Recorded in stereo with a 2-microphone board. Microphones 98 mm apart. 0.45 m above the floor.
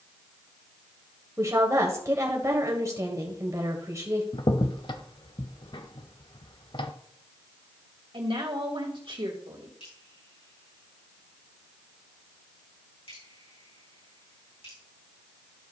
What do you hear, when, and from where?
1.4 s a woman speaking: 30° right (ahead or behind), 1.6 m
4.3 s a crack: 55° left (ahead or behind), 0.8 m
8.1 s a woman speaking: 60° right (ahead or behind), 2.5 m
9.8 s dripping: 85° left, 6 m